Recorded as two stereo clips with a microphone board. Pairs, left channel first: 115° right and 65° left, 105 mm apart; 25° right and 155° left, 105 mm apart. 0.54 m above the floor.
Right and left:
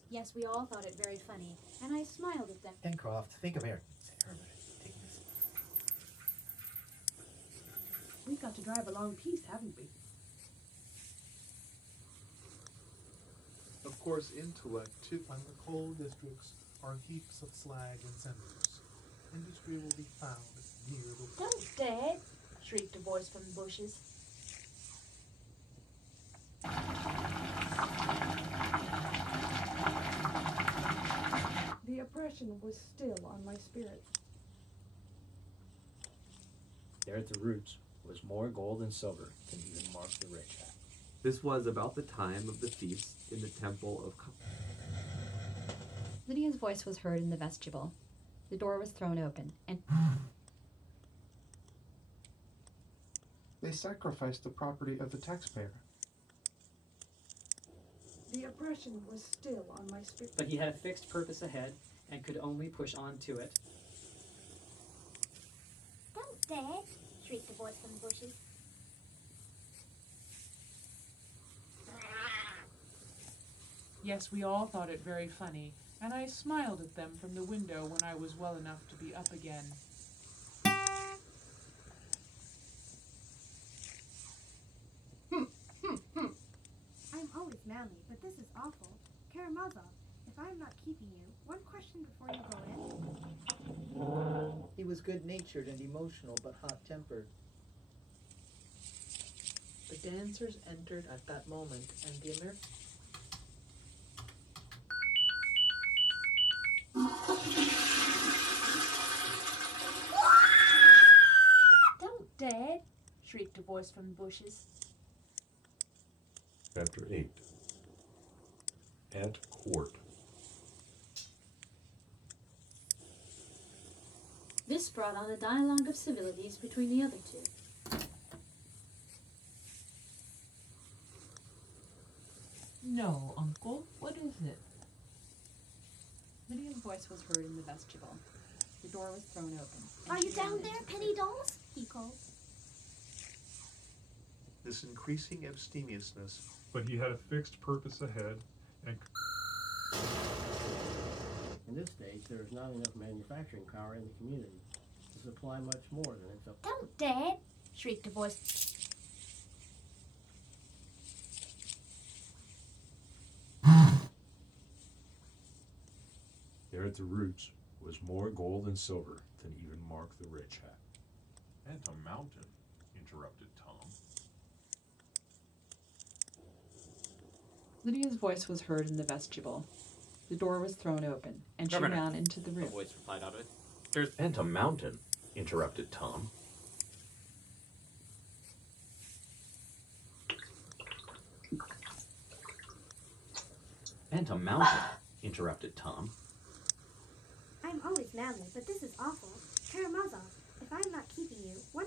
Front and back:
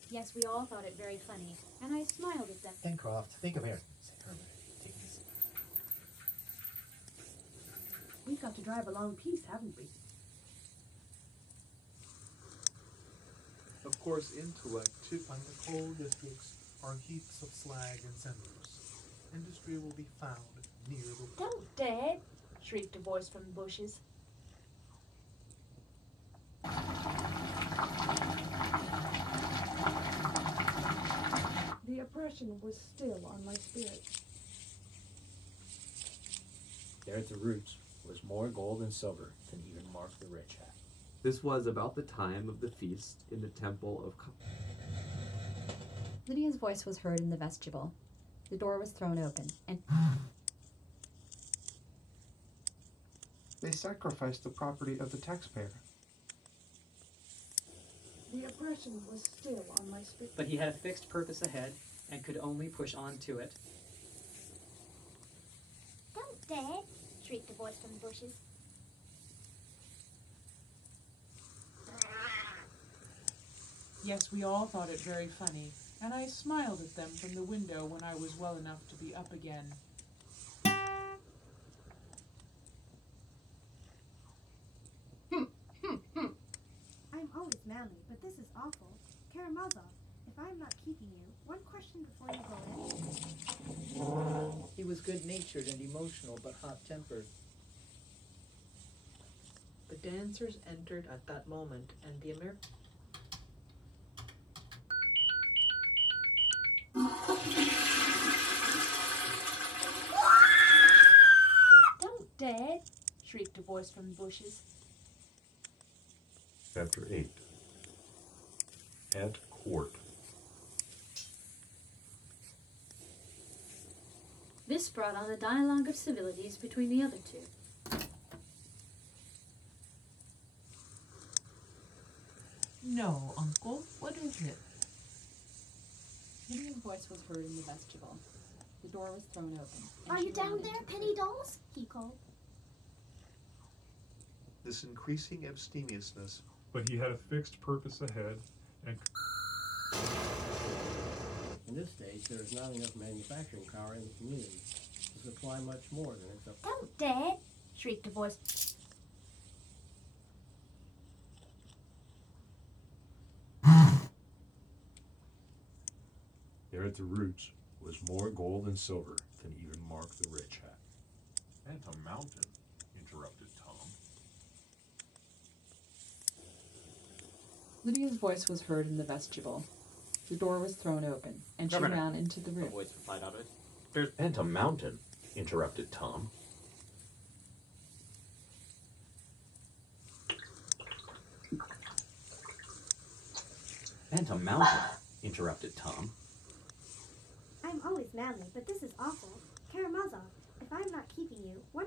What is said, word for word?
Yes, we all thought it very funny, and I smiled at them. Pencroft, think of Herbert. Herbert, take this. We've got to drive a long piece, haven't we? Of course, intellect too. On the coal districts are heaps of slag and cinders. Industry will be found near the... Don't, Dad! Shrieked a voice from the bushes. The oppression was still on my spirit. There at the roots was more gold and silver than even Mark the Rich had. This was about the time of the feast in the temple of... Lydia's voice was heard in the vestibule. The door was thrown open, and... They sacrificed the property of the taxpayer. The oppression was still on my spirit. But he had a fixed purpose ahead, and could only push on to it. Don't, Dad! Shrieked a voice from the bushes. Yes, we all thought it very funny, and I smiled at them from the window when I was well enough to be up again. I'm always manly, but this is awful. Karamazov, if I'm not keeping you, one question before you go in. He was good-natured and emotional, but hot-tempered. The dancers entered at that moment, and the American... Don't, Dad! Shrieked a voice from the bushes. Chapter eight. At Court. This brought on a dialogue of civilities between the other two. No, Uncle, what is it? Lydia's voice was heard in the vestibule. The door was thrown open. Are you down there, Penny Dolls? He called. This increasing abstemiousness. But he had a fixed purpose ahead, and... In this stage, there is not enough manufacturing power in the community to supply much more than itself. Don't, Dad! Shrieked a voice. There at the roots was more gold and silver than even Mark the Rich had. And a mountain, interrupted Tom. Lydia's voice was heard in the vestibule. The door was thrown open, and she Governor, ran into the room. A voice replied out of it. There's and a mountain, interrupted Tom. And a mountain, interrupted Tom. I'm always manly, but this is awful. Karamazov, if I'm not keeping you, one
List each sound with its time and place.
0.1 s a woman speaking: 30° left, 1.4 m; by 2.7 s 160° right, 1.0 m
2.8 s a man speaking: 140° left, 1.6 m
5.3 s a rattle: 45° left, 1.0 m
8.2 s a woman speaking: 130° left, 0.7 m
13.8 s a man speaking: 165° right, 1.0 m
15.3 s a man speaking: 115° right, 1.3 m
21.4 s a woman speaking: 90° left, 1.5 m
26.6 s boiling: 30° right, 0.8 m
31.8 s a woman speaking: 175° left, 1.1 m
37.1 s a man speaking: 130° left, 1.3 m
41.2 s a man speaking: 20° left, 1.7 m
44.4 s a hiss: 175° right, 0.8 m
46.3 s a woman speaking: 40° right, 0.6 m
49.9 s a phone buzzing: 125° left, 1.1 m
53.6 s a man speaking: 105° right, 0.8 m
58.3 s a woman speaking: 155° left, 1.5 m
60.4 s a man speaking: 110° right, 0.9 m
66.1 s a woman speaking: 30° left, 1.0 m
71.9 s a cat meowing: 130° left, 0.5 m
74.0 s a woman speaking: 5° left, 1.0 m
80.7 s a guitar: 25° right, 0.5 m
85.3 s laughter: 75° left, 1.1 m
87.1 s a woman speaking: 5° right, 1.3 m
92.3 s a squeak: 85° left, 1.7 m
94.8 s a man speaking: 55° left, 1.3 m
99.9 s a woman speaking: 80° left, 1.6 m
102.6 s typing on a keyboard: 165° left, 1.9 m
104.9 s a ringtone: 170° left, 0.8 m
106.9 s a toilet flushing: 95° left, 1.7 m
110.1 s a scream: 85° left, 1.7 m
112.0 s a woman speaking: 65° right, 0.7 m
116.8 s a man speaking: 55° left, 1.2 m
121.2 s cutlery clinking: 70° left, 1.2 m
124.7 s a woman speaking: 120° right, 1.0 m
127.8 s tearing paper: 110° left, 0.9 m
132.8 s a woman speaking: 110° right, 1.1 m
136.5 s a woman speaking: 155° left, 0.9 m
140.1 s a woman speaking: 150° left, 1.0 m
144.6 s a man speaking: 10° left, 0.9 m
146.7 s a man speaking: 115° left, 1.7 m
149.2 s an explosion: 75° left, 1.4 m
151.7 s a man speaking: 105° left, 1.1 m
156.6 s a woman speaking: 25° right, 1.2 m
158.4 s crumpling: 30° left, 1.0 m
163.6 s a phone buzzing: 35° left, 0.6 m
166.7 s a man speaking: 150° right, 1.2 m
171.7 s a man speaking: 165° right, 1.4 m
177.8 s a woman speaking: 170° left, 0.9 m
181.7 s a man speaking: 20° right, 0.6 m
184.2 s a man speaking: 145° left, 1.4 m
190.3 s a gasp: 170° left, 1.7 m
194.1 s a man speaking: 175° left, 1.7 m
197.6 s a woman speaking: 20° right, 0.7 m